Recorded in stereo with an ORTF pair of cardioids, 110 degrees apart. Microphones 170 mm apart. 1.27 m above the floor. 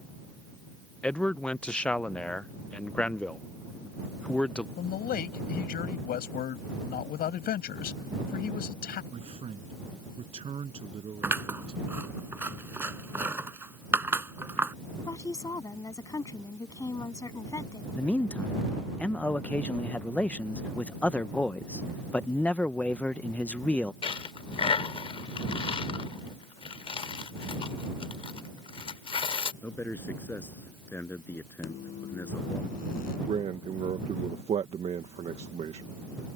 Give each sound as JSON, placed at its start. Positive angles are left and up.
{"t": 1.0, "sound": "a man speaking", "azimuth_deg": 5}
{"t": 4.8, "sound": "a man speaking", "azimuth_deg": 65}
{"t": 9.1, "sound": "a man speaking", "azimuth_deg": -35}
{"t": 11.2, "sound": "scissors", "azimuth_deg": -10}
{"t": 15.1, "sound": "a woman speaking", "azimuth_deg": 20}
{"t": 17.9, "sound": "a man speaking", "azimuth_deg": 10}
{"t": 24.0, "sound": "a dropped coin", "azimuth_deg": 35}
{"t": 29.6, "sound": "a man speaking", "azimuth_deg": 10}
{"t": 31.6, "sound": "a microwave", "azimuth_deg": 60}
{"t": 33.3, "sound": "a man speaking", "azimuth_deg": -40}